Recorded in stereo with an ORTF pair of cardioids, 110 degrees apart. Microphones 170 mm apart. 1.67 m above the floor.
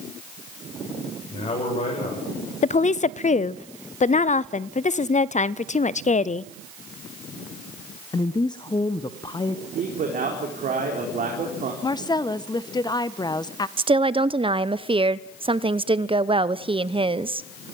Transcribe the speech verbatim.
Now we're right up. The police approve, but not often, for this is no time for too much gaiety. And in these homes of piety, he put out the cry of lack of fun. Marcella's lifted eyebrows. Still, I don't deny I'm afeard some things didn't go well with he and his.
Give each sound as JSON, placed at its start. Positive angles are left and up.
{"t": 1.3, "sound": "a man speaking", "azimuth_deg": 40, "distance_m": 9.0}
{"t": 2.6, "sound": "a woman speaking", "azimuth_deg": 45, "distance_m": 0.5}
{"t": 8.1, "sound": "a woman speaking", "azimuth_deg": 25, "distance_m": 1.2}
{"t": 9.7, "sound": "a man speaking", "azimuth_deg": -55, "distance_m": 4.5}
{"t": 11.8, "sound": "a woman speaking", "azimuth_deg": 25, "distance_m": 1.1}
{"t": 13.8, "sound": "a woman speaking", "azimuth_deg": -30, "distance_m": 0.9}